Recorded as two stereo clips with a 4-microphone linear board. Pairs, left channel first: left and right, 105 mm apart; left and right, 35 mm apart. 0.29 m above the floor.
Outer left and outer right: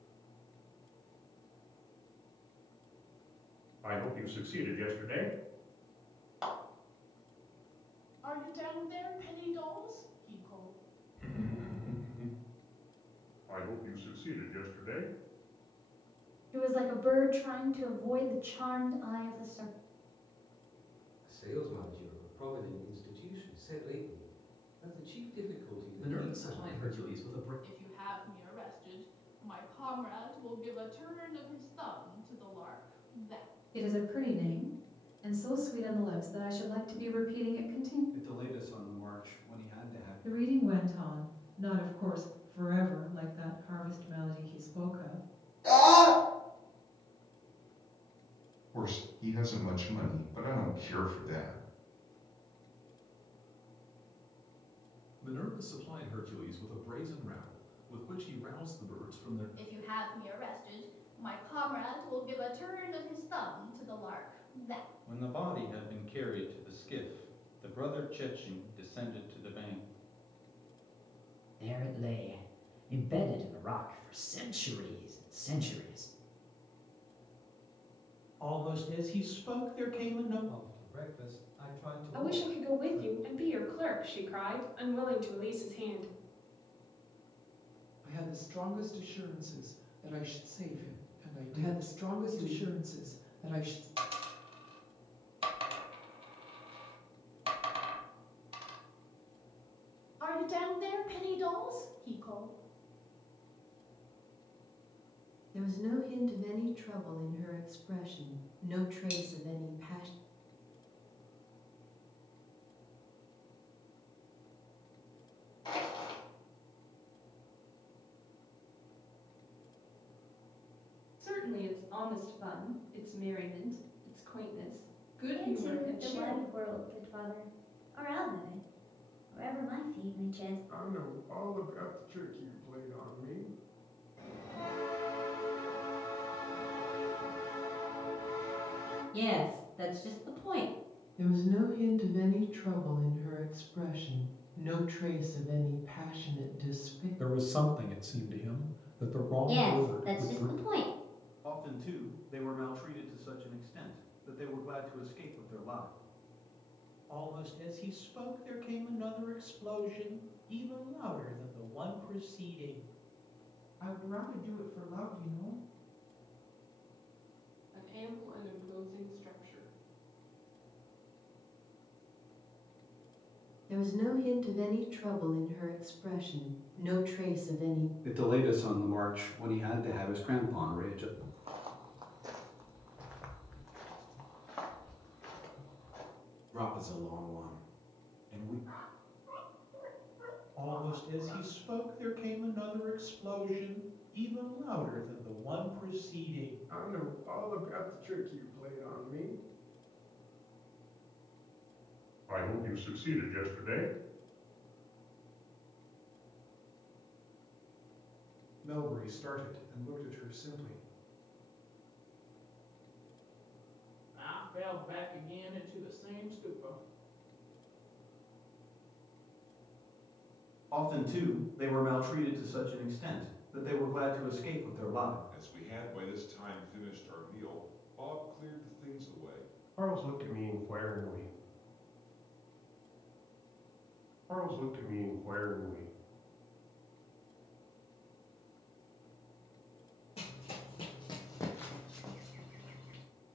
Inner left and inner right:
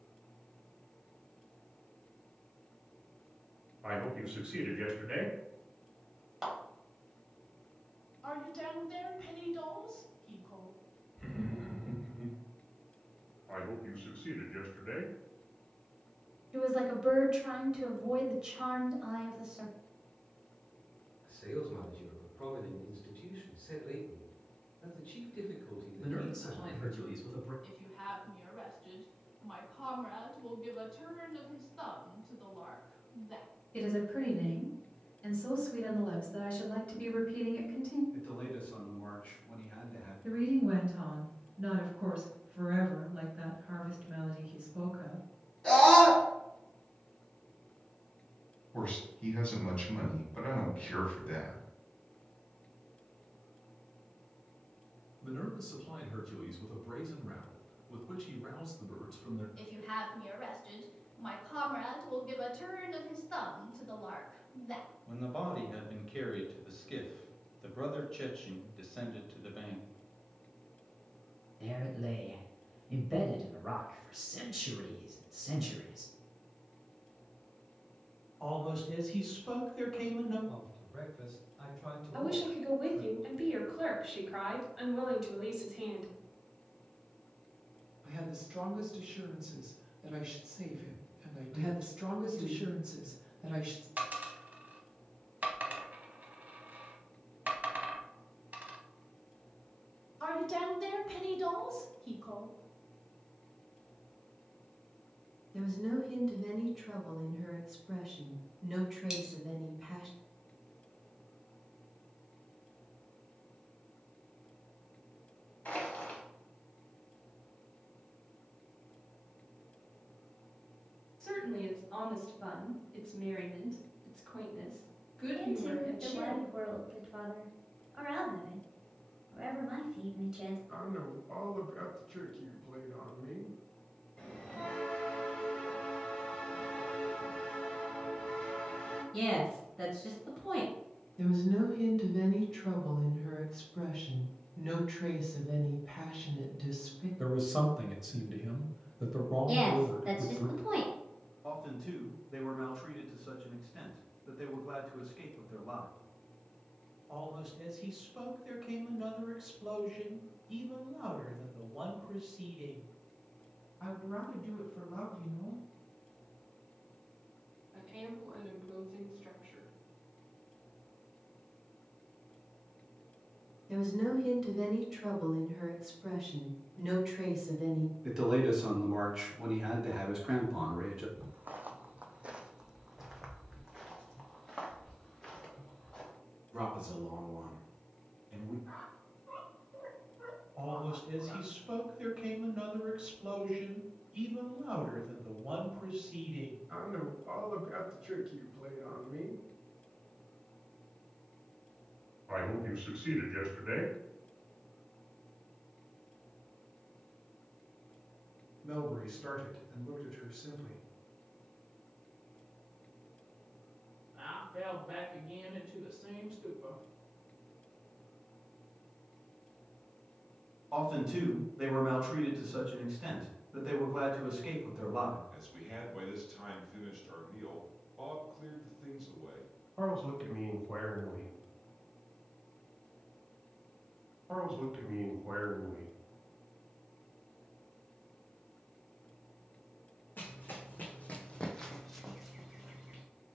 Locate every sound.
3.8 s a man speaking: 20° right (ahead or behind), 1.3 m
6.4 s a clap: 5° right (ahead or behind), 1.4 m
8.2 s a woman speaking: 20° left (ahead or behind), 1.1 m
11.2 s laughter: 5° left (ahead or behind), 0.9 m
13.5 s a man speaking: 40° left (ahead or behind), 1.2 m
16.5 s a woman speaking: 25° right (ahead or behind), 1.0 m
21.2 s a man speaking: 45° left (ahead or behind), 1.8 m
26.0 s a man speaking: 10° left (ahead or behind), 2.0 m
27.6 s a woman speaking: 5° left (ahead or behind), 1.4 m
33.7 s a woman speaking: 40° left (ahead or behind), 1.9 m
38.1 s a man speaking: 45° left (ahead or behind), 1.3 m
40.2 s a woman speaking: 40° right (ahead or behind), 2.0 m
45.6 s a scream: 15° left (ahead or behind), 1.8 m
48.7 s a man speaking: 40° left (ahead or behind), 1.5 m
55.2 s a man speaking: 10° left (ahead or behind), 1.6 m
59.6 s a woman speaking: 20° left (ahead or behind), 1.3 m
65.1 s a man speaking: 15° left (ahead or behind), 0.9 m
71.6 s a man speaking: 5° right (ahead or behind), 1.0 m
78.4 s a man speaking: 10° left (ahead or behind), 1.2 m
80.5 s a man speaking: 15° left (ahead or behind), 1.0 m
82.1 s a woman speaking: 5° right (ahead or behind), 1.7 m
88.0 s a woman speaking: 15° right (ahead or behind), 1.2 m
91.5 s a woman speaking: 30° right (ahead or behind), 1.6 m
94.0 s a dropped coin: 60° right (ahead or behind), 0.6 m
100.2 s a woman speaking: 15° left (ahead or behind), 0.9 m
105.5 s a woman speaking: 5° right (ahead or behind), 0.9 m
109.1 s a dropped coin: 10° right (ahead or behind), 0.9 m
115.7 s crushing: 50° left (ahead or behind), 1.1 m
121.2 s a woman speaking: 15° left (ahead or behind), 1.9 m
125.3 s a woman speaking: 20° right (ahead or behind), 1.3 m
130.7 s a man speaking: 20° left (ahead or behind), 1.2 m
134.2 s a bell: 30° left (ahead or behind), 1.1 m
139.1 s a woman speaking: 15° left (ahead or behind), 1.4 m
141.2 s a woman speaking: 20° left (ahead or behind), 1.0 m
147.2 s a man speaking: 5° right (ahead or behind), 0.9 m
149.5 s a woman speaking: 15° right (ahead or behind), 1.1 m
151.4 s a man speaking: 10° left (ahead or behind), 0.9 m
157.1 s a man speaking: 10° right (ahead or behind), 0.9 m
163.8 s a woman speaking: 30° left (ahead or behind), 1.8 m
167.7 s a woman speaking: 40° right (ahead or behind), 1.8 m
173.7 s a woman speaking: 10° right (ahead or behind), 1.2 m
178.0 s a man speaking: 15° right (ahead or behind), 1.4 m
181.2 s footsteps: 70° right (ahead or behind), 0.7 m; by 186.1 s 20° left (ahead or behind), 2 m
186.5 s a man speaking: 20° right (ahead or behind), 1.5 m
188.7 s a squeak: 25° left (ahead or behind), 1.9 m
190.6 s a man speaking: 30° right (ahead or behind), 1.0 m
196.7 s a man speaking: 20° right (ahead or behind), 1.3 m
202.3 s a man speaking: 15° right (ahead or behind), 1.8 m
208.6 s a man speaking: 10° left (ahead or behind), 1.9 m
214.1 s a woman speaking: 25° right (ahead or behind), 1.4 m
220.7 s a man speaking: 20° right (ahead or behind), 1.8 m
225.3 s a man speaking: centre (ahead or behind), 1.3 m
229.8 s a man speaking: 10° left (ahead or behind), 0.9 m
234.3 s a man speaking: 20° right (ahead or behind), 1.0 m
240.2 s running footsteps: 75° left (ahead or behind), 1.1 m; by 243.0 s 25° right (ahead or behind), 1.2 m